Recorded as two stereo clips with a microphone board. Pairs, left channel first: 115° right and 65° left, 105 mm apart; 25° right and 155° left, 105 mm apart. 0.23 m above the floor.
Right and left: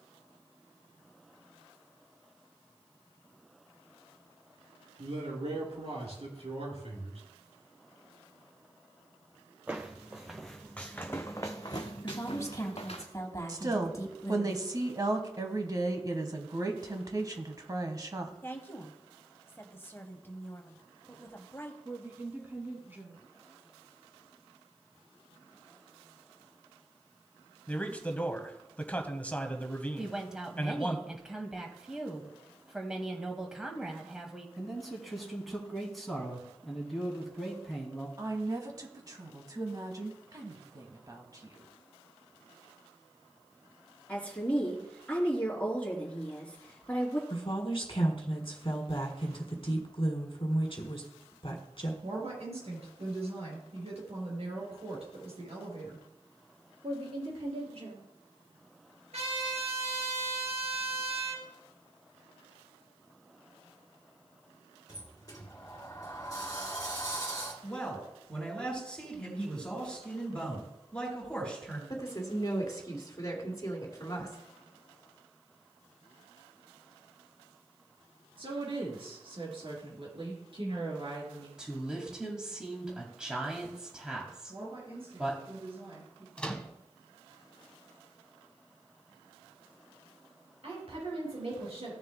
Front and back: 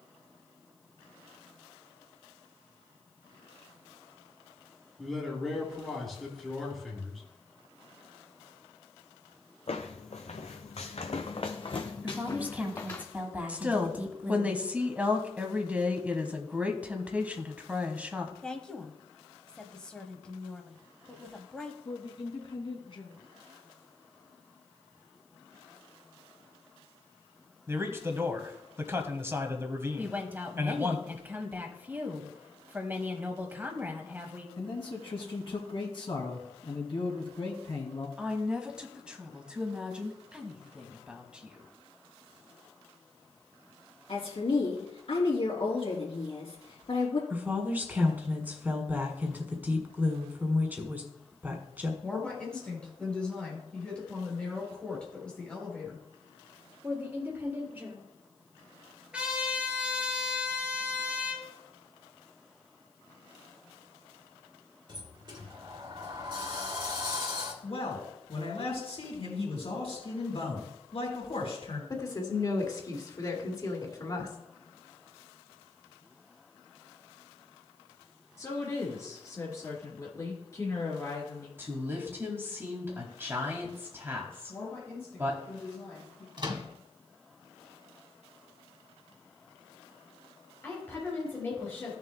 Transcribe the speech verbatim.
We let a rare prize slip through our fingers. The father's countenance fell back Still, into the deep when they see elk every day, it is a great temptation to try a shot. Thank you, Uncle, said the servant demurely, but with a bright for the independent journey. They reached the door, the cut in the side of the ravine. We went out and many, one... and come back few. For many a noble comrade have we. And then Sir Tristram took great sorrow, and endured with great pain, while I never took the trouble to imagine anything about you. As for me, I'm a year older than he is, but I would... Her father's countenance fell back into the deep gloom from which it was but just... More by instinct than design, he hit upon the narrow court that was the elevator. For the independent journal. Well, when I last seen him, he was all skin and bone, like a horse turned. But this is no excuse for their concealing it from us. So it is, said Sergeant Whitley, keener of eye than he. To lift him seemed a giant's task. More by instinct but than design. I have peppermints and maple sugar.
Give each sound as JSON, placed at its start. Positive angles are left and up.
{"t": 5.0, "sound": "a man speaking", "azimuth_deg": 65, "distance_m": 3.0}
{"t": 9.7, "sound": "footsteps", "azimuth_deg": -5, "distance_m": 1.3}
{"t": 12.0, "sound": "a woman speaking", "azimuth_deg": -140, "distance_m": 1.8}
{"t": 13.5, "sound": "a woman speaking", "azimuth_deg": 90, "distance_m": 1.1}
{"t": 18.4, "sound": "a woman speaking", "azimuth_deg": -90, "distance_m": 1.0}
{"t": 21.9, "sound": "a woman speaking", "azimuth_deg": 0, "distance_m": 2.0}
{"t": 27.7, "sound": "a man speaking", "azimuth_deg": -175, "distance_m": 1.0}
{"t": 30.0, "sound": "a woman speaking", "azimuth_deg": 140, "distance_m": 1.2}
{"t": 34.6, "sound": "a man speaking", "azimuth_deg": -25, "distance_m": 1.8}
{"t": 38.2, "sound": "a woman speaking", "azimuth_deg": 85, "distance_m": 1.5}
{"t": 44.1, "sound": "a woman speaking", "azimuth_deg": -35, "distance_m": 3.0}
{"t": 47.3, "sound": "a woman speaking", "azimuth_deg": -130, "distance_m": 1.7}
{"t": 52.0, "sound": "a woman speaking", "azimuth_deg": 60, "distance_m": 4.5}
{"t": 56.8, "sound": "a woman speaking", "azimuth_deg": 85, "distance_m": 4.5}
{"t": 59.1, "sound": "a trumpet", "azimuth_deg": 80, "distance_m": 2.5}
{"t": 64.9, "sound": "a sliding door", "azimuth_deg": -165, "distance_m": 2.0}
{"t": 67.6, "sound": "a man speaking", "azimuth_deg": -35, "distance_m": 3.5}
{"t": 71.9, "sound": "a woman speaking", "azimuth_deg": -65, "distance_m": 2.5}
{"t": 78.4, "sound": "a woman speaking", "azimuth_deg": 35, "distance_m": 3.5}
{"t": 81.6, "sound": "a woman speaking", "azimuth_deg": 140, "distance_m": 1.6}
{"t": 84.5, "sound": "a woman speaking", "azimuth_deg": 45, "distance_m": 4.0}
{"t": 86.4, "sound": "a microwave", "azimuth_deg": 170, "distance_m": 1.2}
{"t": 90.6, "sound": "a woman speaking", "azimuth_deg": 45, "distance_m": 5.0}